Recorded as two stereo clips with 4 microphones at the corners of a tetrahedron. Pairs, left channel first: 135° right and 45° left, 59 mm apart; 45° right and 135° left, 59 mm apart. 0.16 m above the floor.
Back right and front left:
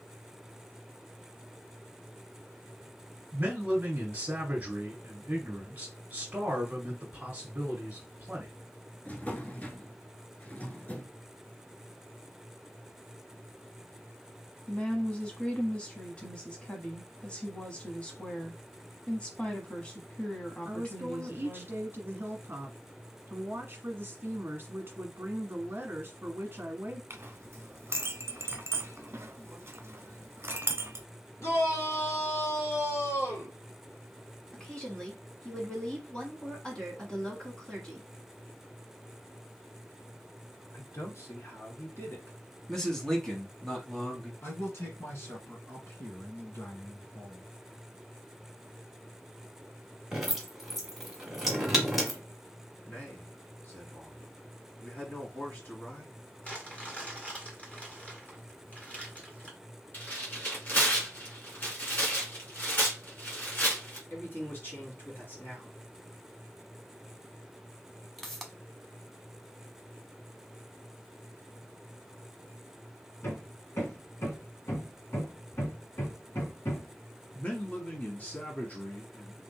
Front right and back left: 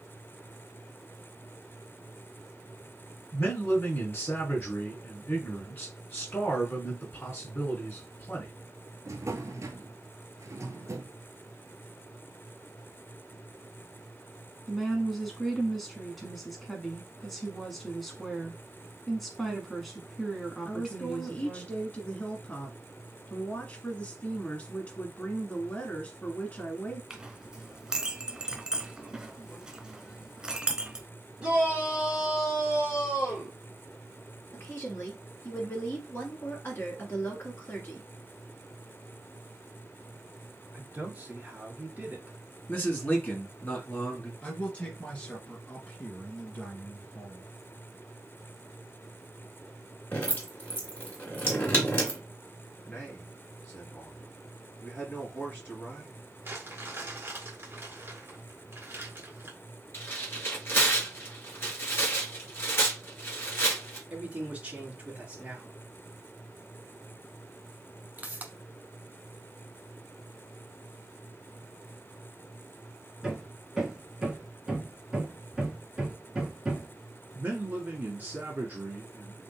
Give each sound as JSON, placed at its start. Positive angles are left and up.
{"t": 3.3, "sound": "a man speaking", "azimuth_deg": -10, "distance_m": 1.7}
{"t": 9.1, "sound": "a drawer", "azimuth_deg": 160, "distance_m": 0.8}
{"t": 14.7, "sound": "a woman speaking", "azimuth_deg": -130, "distance_m": 1.0}
{"t": 20.6, "sound": "a woman speaking", "azimuth_deg": 15, "distance_m": 1.5}
{"t": 27.1, "sound": "a clink", "azimuth_deg": 65, "distance_m": 0.8}
{"t": 31.4, "sound": "a shout", "azimuth_deg": -145, "distance_m": 3.0}
{"t": 34.5, "sound": "a woman speaking", "azimuth_deg": -65, "distance_m": 1.8}
{"t": 40.7, "sound": "a man speaking", "azimuth_deg": -160, "distance_m": 2.0}
{"t": 42.7, "sound": "a man speaking", "azimuth_deg": -65, "distance_m": 1.6}
{"t": 44.4, "sound": "a man speaking", "azimuth_deg": -110, "distance_m": 1.9}
{"t": 50.1, "sound": "dripping", "azimuth_deg": -40, "distance_m": 2.0}
{"t": 52.9, "sound": "a man speaking", "azimuth_deg": -90, "distance_m": 2.5}
{"t": 56.4, "sound": "crumpling", "azimuth_deg": 165, "distance_m": 1.9}
{"t": 59.9, "sound": "tearing paper", "azimuth_deg": -85, "distance_m": 1.8}
{"t": 64.1, "sound": "a man speaking", "azimuth_deg": -170, "distance_m": 2.0}
{"t": 68.2, "sound": "a pop", "azimuth_deg": 145, "distance_m": 1.0}
{"t": 73.2, "sound": "hammering", "azimuth_deg": -140, "distance_m": 1.8}
{"t": 77.3, "sound": "a man speaking", "azimuth_deg": 175, "distance_m": 1.7}